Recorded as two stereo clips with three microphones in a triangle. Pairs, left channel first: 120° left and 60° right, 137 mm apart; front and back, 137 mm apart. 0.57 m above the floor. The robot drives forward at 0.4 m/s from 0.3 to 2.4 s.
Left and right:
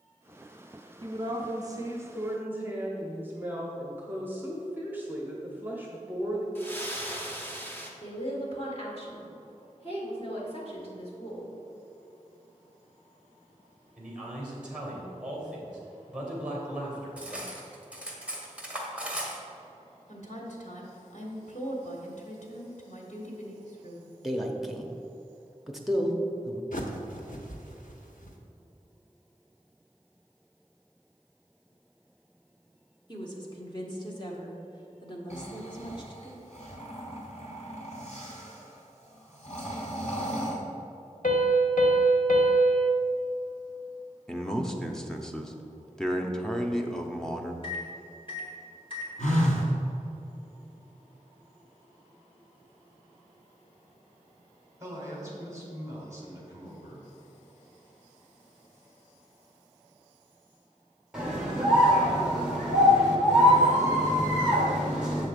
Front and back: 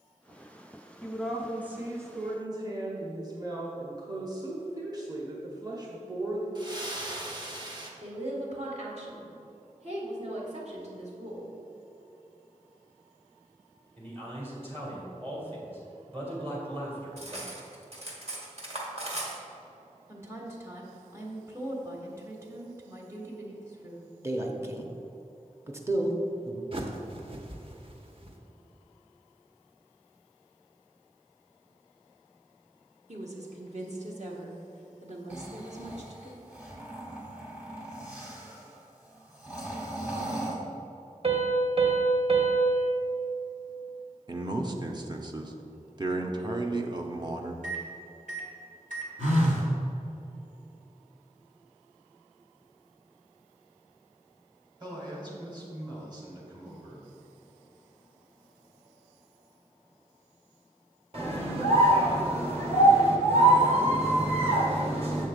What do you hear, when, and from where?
1.0 s a woman speaking: 80° right, 0.9 m; by 6.5 s 130° right, 1.0 m
6.5 s a splash: straight behind, 1.0 m
8.0 s a woman speaking: 155° left, 2 m
14.0 s a man speaking: 140° right, 3 m
17.2 s cutlery clinking: 140° right, 1.4 m
20.1 s a woman speaking: 110° left, 1.6 m
24.2 s a man speaking: 145° right, 0.8 m
26.7 s a bird: 130° left, 0.8 m
33.1 s a woman speaking: 170° left, 1.4 m
35.3 s snoring: 105° left, 1.6 m
41.2 s a piano: 135° left, 0.8 m
44.3 s a man speaking: 155° right, 0.7 m
47.6 s a microwave: 170° left, 1.7 m
49.2 s a phone buzzing: 145° left, 1.9 m
54.8 s a man speaking: 125° right, 2 m
61.1 s a scream: 145° right, 2 m